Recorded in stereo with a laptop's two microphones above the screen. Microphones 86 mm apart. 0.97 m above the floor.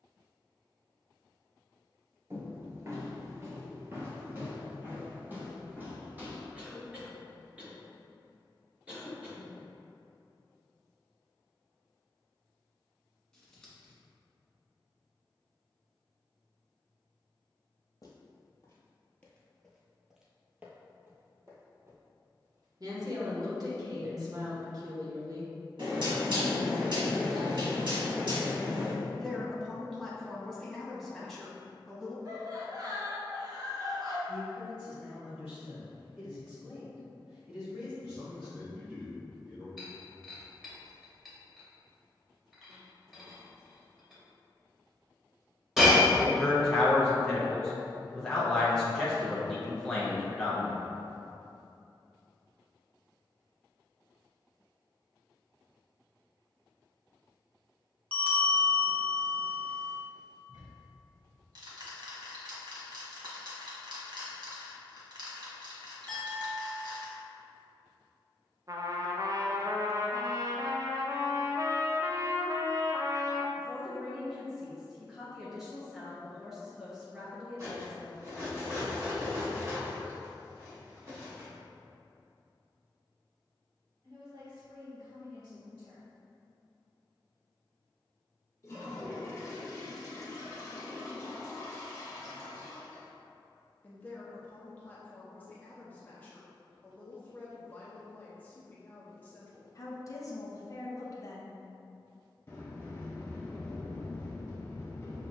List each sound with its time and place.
2.3 s footsteps: 30° right (ahead or behind), 1.0 m; by 6.5 s 20° right (ahead or behind), 2.5 m
6.5 s a cough: 15° right (ahead or behind), 1.9 m
13.3 s scissors: 5° left (ahead or behind), 1.9 m
18.0 s footsteps: 45° left (ahead or behind), 1.4 m; by 23.4 s 50° right (ahead or behind), 2 m
22.8 s a woman speaking: 50° right (ahead or behind), 0.9 m
25.8 s knocking: 60° right (ahead or behind), 1.8 m
29.0 s a woman speaking: centre (ahead or behind), 1.9 m
32.2 s laughter: 50° right (ahead or behind), 1.0 m
34.3 s a man speaking: centre (ahead or behind), 1.3 m
38.0 s a man speaking: 10° right (ahead or behind), 0.8 m
39.8 s breaking glass: 5° right (ahead or behind), 1.9 m
46.1 s a man speaking: 5° left (ahead or behind), 0.6 m
58.1 s a bell: 20° left (ahead or behind), 0.9 m
60.5 s ticking: 55° right (ahead or behind), 1.2 m
66.1 s a clink: 10° left (ahead or behind), 1.2 m
68.7 s a trumpet: 40° right (ahead or behind), 0.6 m
73.6 s a woman speaking: 5° right (ahead or behind), 0.7 m
77.6 s cutlery clinking: 35° right (ahead or behind), 1.6 m
84.0 s a woman speaking: 50° right (ahead or behind), 1.2 m
88.6 s a toilet flushing: 35° left (ahead or behind), 1.1 m
93.8 s a woman speaking: 20° left (ahead or behind), 0.9 m
99.8 s a woman speaking: 40° left (ahead or behind), 0.8 m
102.5 s a sliding door: 30° left (ahead or behind), 1.2 m